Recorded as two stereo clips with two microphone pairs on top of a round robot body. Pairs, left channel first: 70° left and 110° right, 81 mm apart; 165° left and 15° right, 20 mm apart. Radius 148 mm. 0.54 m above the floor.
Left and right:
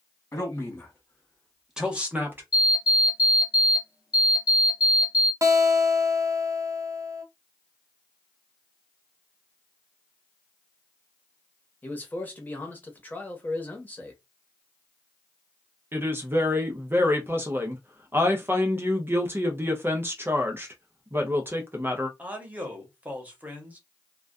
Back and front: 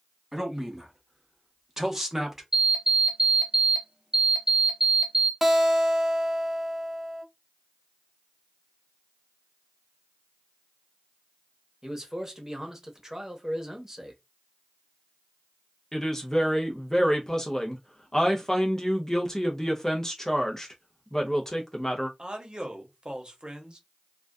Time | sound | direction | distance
0.3 | a man speaking | 40° left | 1.3 m
2.5 | an alarm clock | 30° left | 0.8 m
5.4 | a guitar | 90° right | 0.9 m
11.8 | a man speaking | 15° left | 1.1 m
15.9 | a woman speaking | 140° right | 0.6 m
22.2 | a man speaking | 45° right | 1.0 m